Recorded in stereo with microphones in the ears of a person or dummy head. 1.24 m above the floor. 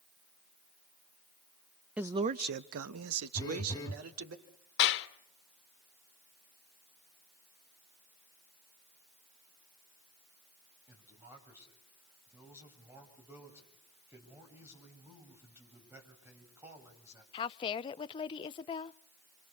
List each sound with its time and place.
2.0 s a man speaking: 5° right (ahead or behind), 0.7 m; by 4.3 s 80° right, 3 m
3.4 s a phone buzzing: 20° left (ahead or behind), 1.5 m
4.8 s a clap: 65° left (ahead or behind), 1.2 m
10.9 s a man speaking: 15° right (ahead or behind), 7.5 m
17.3 s a woman speaking: 30° left (ahead or behind), 0.5 m